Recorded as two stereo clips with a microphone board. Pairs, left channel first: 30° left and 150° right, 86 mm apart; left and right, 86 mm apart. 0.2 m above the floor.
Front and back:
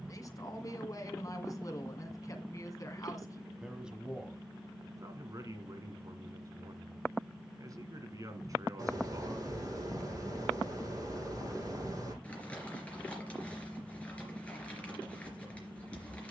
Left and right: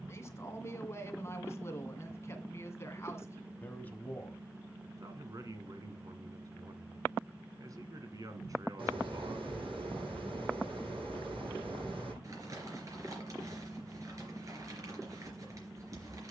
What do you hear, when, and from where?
0.1 s a man speaking: 50° left, 1.8 m
3.6 s a man speaking: 140° left, 1.1 m
4.9 s a man speaking: 120° right, 1.7 m
8.8 s a hiss: 100° right, 8 m
12.2 s crumpling: 45° right, 3.5 m